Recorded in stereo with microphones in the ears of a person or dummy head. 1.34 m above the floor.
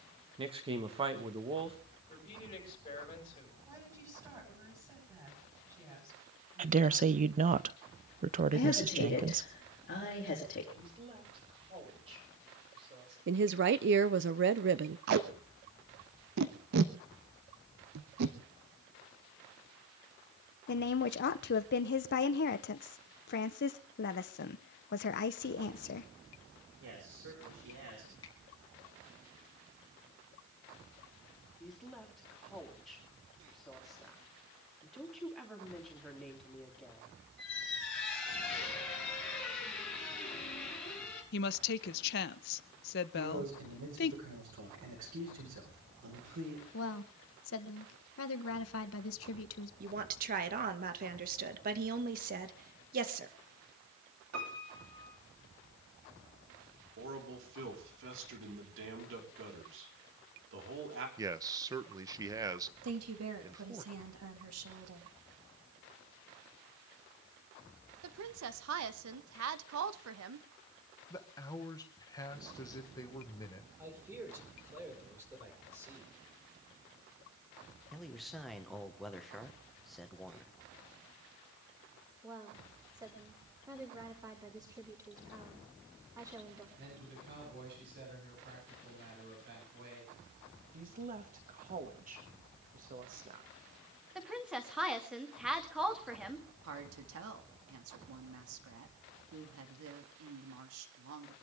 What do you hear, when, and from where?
0.4 s a man speaking: 20° right (ahead or behind), 1.6 m
2.1 s a man speaking: 30° left (ahead or behind), 7 m
3.6 s a woman speaking: 20° right (ahead or behind), 9.5 m
6.6 s a woman speaking: 30° right (ahead or behind), 0.6 m
8.5 s a woman speaking: 50° left (ahead or behind), 2.5 m
10.7 s a woman speaking: 30° right (ahead or behind), 6.5 m
13.3 s a woman speaking: 50° right (ahead or behind), 0.6 m
15.1 s tape being pulled: 55° right (ahead or behind), 1.1 m
20.7 s a woman speaking: 60° left (ahead or behind), 0.7 m
26.8 s a man speaking: 70° right (ahead or behind), 5 m
28.2 s a finger snap: 25° left (ahead or behind), 3.5 m
31.6 s a woman speaking: 5° left (ahead or behind), 3 m
37.4 s a squeak: 5° left (ahead or behind), 6 m
41.3 s a woman speaking: 60° left (ahead or behind), 0.8 m
43.1 s a man speaking: 70° right (ahead or behind), 5 m
46.7 s a woman speaking: 75° left (ahead or behind), 1.4 m
49.8 s a woman speaking: 50° right (ahead or behind), 1.8 m
54.3 s a piano: 80° right, 3 m
57.0 s a man speaking: 70° right (ahead or behind), 4 m
61.2 s a man speaking: 20° right (ahead or behind), 1.0 m
62.8 s a woman speaking: 85° right, 2 m
68.0 s a woman speaking: 75° right (ahead or behind), 1.2 m
71.1 s a man speaking: 25° left (ahead or behind), 1.3 m
73.8 s a man speaking: 15° right (ahead or behind), 5 m
77.9 s a man speaking: 5° left (ahead or behind), 1.5 m
82.2 s a woman speaking: 10° right (ahead or behind), 3.5 m
86.8 s a man speaking: 60° right (ahead or behind), 9 m
90.7 s a woman speaking: 35° right (ahead or behind), 1.9 m
94.2 s a woman speaking: centre (ahead or behind), 2 m
96.6 s a woman speaking: 80° right, 1.9 m